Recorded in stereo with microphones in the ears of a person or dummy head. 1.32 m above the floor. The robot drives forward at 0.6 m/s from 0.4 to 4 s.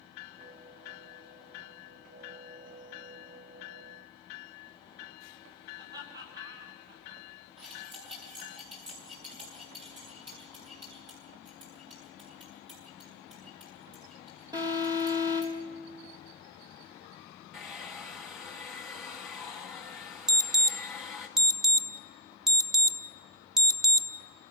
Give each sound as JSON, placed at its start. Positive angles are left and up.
{"t": 5.8, "sound": "laughter", "side_deg": -60, "distance_m": 5.0}
{"t": 7.6, "sound": "cutlery clinking", "side_deg": -30, "distance_m": 6.0}
{"t": 14.5, "sound": "an alarm", "side_deg": -20, "distance_m": 2.0}
{"t": 17.5, "sound": "a hair dryer", "side_deg": 0, "distance_m": 1.1}
{"t": 20.3, "sound": "an alarm", "side_deg": -5, "distance_m": 0.9}